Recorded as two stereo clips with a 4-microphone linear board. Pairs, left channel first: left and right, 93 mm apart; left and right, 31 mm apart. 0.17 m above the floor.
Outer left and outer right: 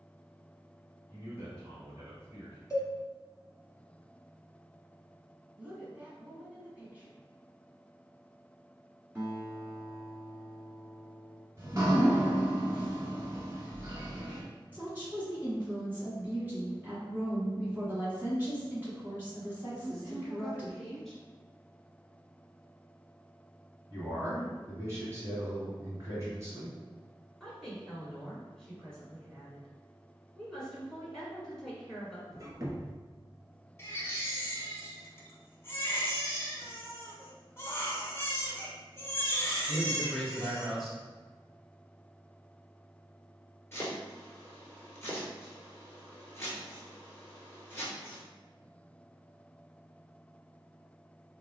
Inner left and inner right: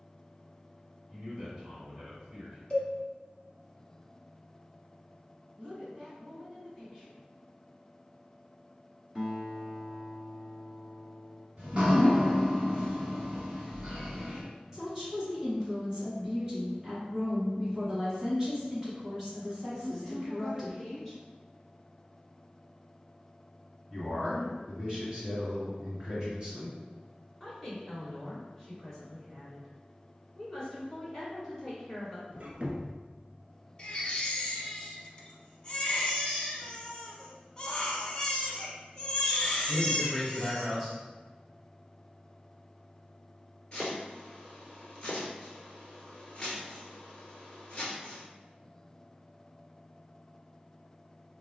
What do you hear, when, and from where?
1.1 s a man speaking: 30° right (ahead or behind), 1.3 m
2.7 s a cowbell: 35° left (ahead or behind), 1.2 m
5.6 s a woman speaking: 15° right (ahead or behind), 1.1 m
9.2 s a guitar: 20° right (ahead or behind), 1.8 m
11.6 s dripping: 35° right (ahead or behind), 1.2 m
14.7 s a woman speaking: 20° right (ahead or behind), 1.3 m
19.7 s a woman speaking: centre (ahead or behind), 1.2 m
23.9 s a man speaking: 30° right (ahead or behind), 1.8 m
27.4 s a woman speaking: 5° left (ahead or behind), 1.6 m
32.3 s a squeak: 45° right (ahead or behind), 0.6 m
33.8 s a baby crying: 30° left (ahead or behind), 0.6 m
39.7 s a man speaking: 5° left (ahead or behind), 1.0 m
43.7 s chopping: 30° left (ahead or behind), 1.2 m